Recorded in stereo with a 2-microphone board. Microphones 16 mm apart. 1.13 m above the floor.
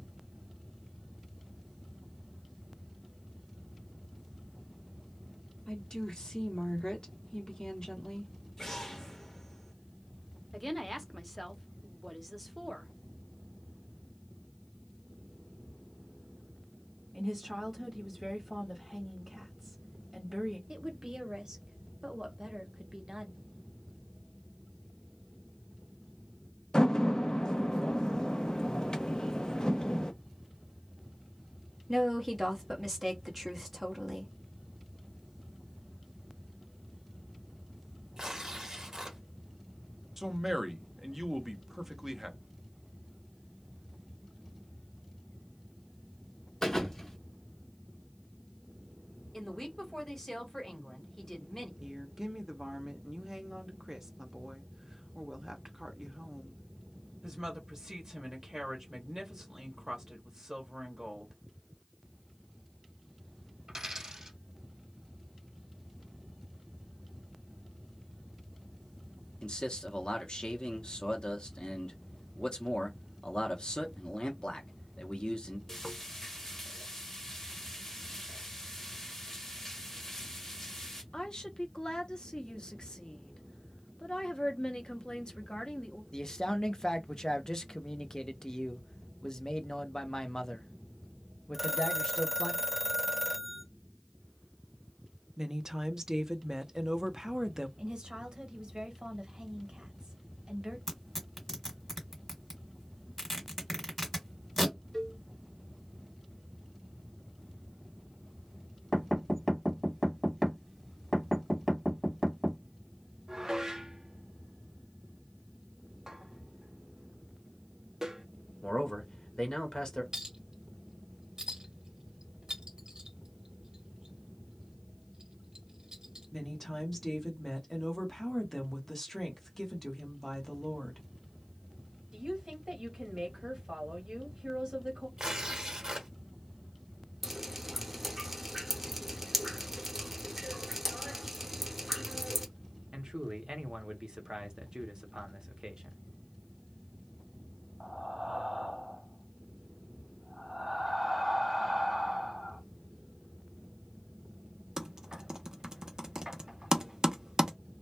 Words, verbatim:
I do see, Margaret, he began gently. Again, I ask myself, what is this for? In his childhood, he was very fond of hanging cats and burying. It would be a risk, but what better could be done? No, he doth but mistake the truth totally. So marry, and you will be perfectly happy. In the week before they sailed for England, he did many... Here, give me the varmint, and you hang on to Chris, my boy, or we'll have to cart you home. His mother precedes him in a carriage magnificently encrusted with silver and gold. Consists of a lot of shaving, sawdust, and, what's more, a lot of soot and lampblack that we used in... I should be glad to see you succeed, but I have heard many complaints regarding the... The astounding fact which I have just communicated to you was made known by my mother. With the dagger still plunged... Many times David met and overpowered them. In his childhood, he was very fond of hanging cats and dirt. Moreover, they now pass their... Many times David met and overpowered them with the strength given to him by the Lord. Do you think that you can make her follow you, heroes of the cold? And truly, anyone would be surprised at Judas upon this occasion.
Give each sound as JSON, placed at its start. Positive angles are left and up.
{"t": 5.7, "sound": "a woman speaking", "side_deg": 50, "distance_m": 0.9}
{"t": 8.6, "sound": "an explosion", "side_deg": 30, "distance_m": 1.0}
{"t": 10.5, "sound": "a woman speaking", "side_deg": 5, "distance_m": 0.6}
{"t": 17.1, "sound": "a woman speaking", "side_deg": -10, "distance_m": 1.0}
{"t": 20.7, "sound": "a woman speaking", "side_deg": -45, "distance_m": 0.9}
{"t": 26.7, "sound": "a door slam", "side_deg": 55, "distance_m": 0.5}
{"t": 31.9, "sound": "a woman speaking", "side_deg": -5, "distance_m": 0.5}
{"t": 38.2, "sound": "tearing paper", "side_deg": -40, "distance_m": 0.9}
{"t": 40.2, "sound": "a man speaking", "side_deg": -20, "distance_m": 0.7}
{"t": 46.6, "sound": "a thud", "side_deg": 30, "distance_m": 0.7}
{"t": 49.3, "sound": "a woman speaking", "side_deg": 25, "distance_m": 1.1}
{"t": 51.8, "sound": "a woman speaking", "side_deg": -30, "distance_m": 0.6}
{"t": 57.2, "sound": "a woman speaking", "side_deg": -35, "distance_m": 0.7}
{"t": 63.7, "sound": "a dropped coin", "side_deg": -40, "distance_m": 1.4}
{"t": 69.4, "sound": "a man speaking", "side_deg": 70, "distance_m": 0.7}
{"t": 75.7, "sound": "frying", "side_deg": 25, "distance_m": 0.8}
{"t": 81.1, "sound": "a woman speaking", "side_deg": 60, "distance_m": 0.6}
{"t": 86.1, "sound": "a man speaking", "side_deg": 45, "distance_m": 0.5}
{"t": 91.5, "sound": "a phone ringing", "side_deg": -5, "distance_m": 0.6}
{"t": 95.4, "sound": "a woman speaking", "side_deg": -35, "distance_m": 0.5}
{"t": 97.8, "sound": "a woman speaking", "side_deg": -60, "distance_m": 1.0}
{"t": 100.9, "sound": "tearing paper", "side_deg": 15, "distance_m": 1.5}
{"t": 104.9, "sound": "a cowbell", "side_deg": 15, "distance_m": 1.0}
{"t": 108.9, "sound": "knocking", "side_deg": 10, "distance_m": 1.3}
{"t": 113.3, "sound": "dishes clattering", "side_deg": -40, "distance_m": 0.6}
{"t": 118.6, "sound": "a man speaking", "side_deg": 55, "distance_m": 0.7}
{"t": 120.1, "sound": "a clink", "side_deg": -55, "distance_m": 1.1}
{"t": 126.3, "sound": "a woman speaking", "side_deg": 15, "distance_m": 1.0}
{"t": 132.1, "sound": "a woman speaking", "side_deg": -50, "distance_m": 1.0}
{"t": 135.2, "sound": "tearing paper", "side_deg": -45, "distance_m": 1.1}
{"t": 137.2, "sound": "dripping", "side_deg": -15, "distance_m": 0.8}
{"t": 142.9, "sound": "a man speaking", "side_deg": -55, "distance_m": 0.7}
{"t": 147.8, "sound": "breathing", "side_deg": 10, "distance_m": 1.1}
{"t": 154.8, "sound": "typing on a keyboard", "side_deg": -40, "distance_m": 0.6}